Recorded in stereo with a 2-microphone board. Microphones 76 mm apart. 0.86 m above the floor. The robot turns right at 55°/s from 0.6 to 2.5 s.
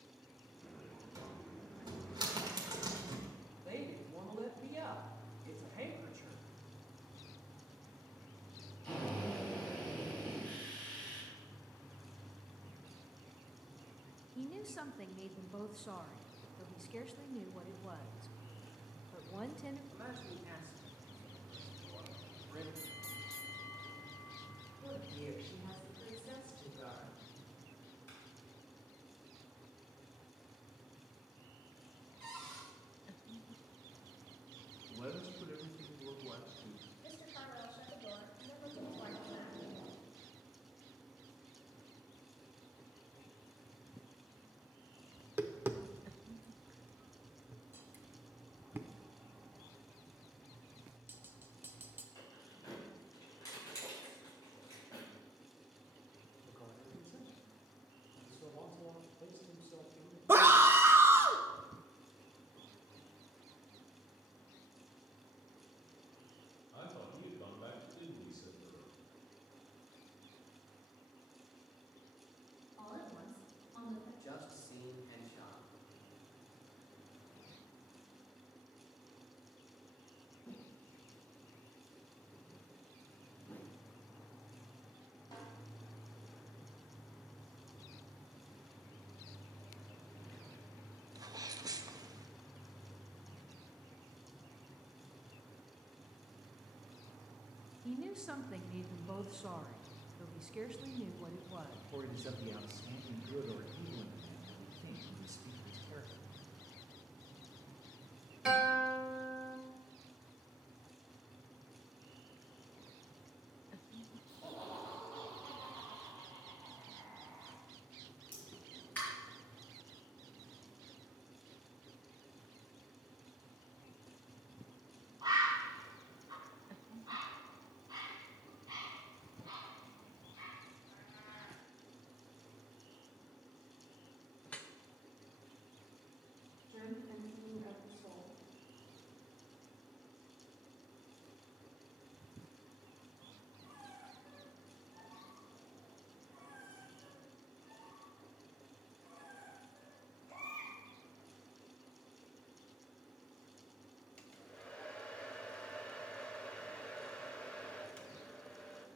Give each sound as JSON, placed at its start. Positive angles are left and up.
{"t": 1.1, "sound": "a cupboard door", "side_deg": -50, "distance_m": 1.5}
{"t": 3.6, "sound": "a woman speaking", "side_deg": -45, "distance_m": 1.1}
{"t": 8.8, "sound": "a drill", "side_deg": 20, "distance_m": 4.5}
{"t": 14.3, "sound": "a woman speaking", "side_deg": 5, "distance_m": 0.5}
{"t": 19.9, "sound": "a man speaking", "side_deg": -30, "distance_m": 1.6}
{"t": 22.8, "sound": "a bell", "side_deg": 50, "distance_m": 1.1}
{"t": 24.8, "sound": "a woman speaking", "side_deg": 15, "distance_m": 3.0}
{"t": 28.1, "sound": "a clap", "side_deg": 30, "distance_m": 3.5}
{"t": 32.2, "sound": "a cupboard door", "side_deg": 10, "distance_m": 3.5}
{"t": 34.9, "sound": "a man speaking", "side_deg": -25, "distance_m": 0.9}
{"t": 37.0, "sound": "a woman speaking", "side_deg": 65, "distance_m": 1.7}
{"t": 38.6, "sound": "tape being pulled", "side_deg": 40, "distance_m": 3.0}
{"t": 45.2, "sound": "tapping", "side_deg": -30, "distance_m": 0.6}
{"t": 52.1, "sound": "keys jangling", "side_deg": 45, "distance_m": 4.5}
{"t": 56.4, "sound": "a man speaking", "side_deg": 25, "distance_m": 1.5}
{"t": 60.3, "sound": "a scream", "side_deg": -30, "distance_m": 0.8}
{"t": 66.7, "sound": "a man speaking", "side_deg": 60, "distance_m": 3.0}
{"t": 72.8, "sound": "a woman speaking", "side_deg": 50, "distance_m": 4.5}
{"t": 74.2, "sound": "a man speaking", "side_deg": 50, "distance_m": 1.8}
{"t": 80.5, "sound": "a whoosh", "side_deg": 25, "distance_m": 0.7}
{"t": 85.3, "sound": "a snare drum", "side_deg": 70, "distance_m": 3.5}
{"t": 91.2, "sound": "a sneeze", "side_deg": -55, "distance_m": 0.6}
{"t": 97.8, "sound": "a woman speaking", "side_deg": -10, "distance_m": 0.6}
{"t": 101.9, "sound": "a man speaking", "side_deg": -45, "distance_m": 0.9}
{"t": 108.5, "sound": "a guitar", "side_deg": -10, "distance_m": 1.7}
{"t": 114.3, "sound": "laughter", "side_deg": 15, "distance_m": 4.5}
{"t": 118.3, "sound": "a pop", "side_deg": 25, "distance_m": 3.5}
{"t": 125.2, "sound": "a bird", "side_deg": -60, "distance_m": 2.0}
{"t": 130.9, "sound": "a cat meowing", "side_deg": 60, "distance_m": 2.5}
{"t": 134.4, "sound": "dripping", "side_deg": 20, "distance_m": 0.5}
{"t": 136.7, "sound": "a woman speaking", "side_deg": -60, "distance_m": 1.7}
{"t": 143.6, "sound": "a squeak", "side_deg": -25, "distance_m": 1.8}
{"t": 150.3, "sound": "a baby crying", "side_deg": 30, "distance_m": 5.0}
{"t": 154.2, "sound": "a hair dryer", "side_deg": 15, "distance_m": 0.7}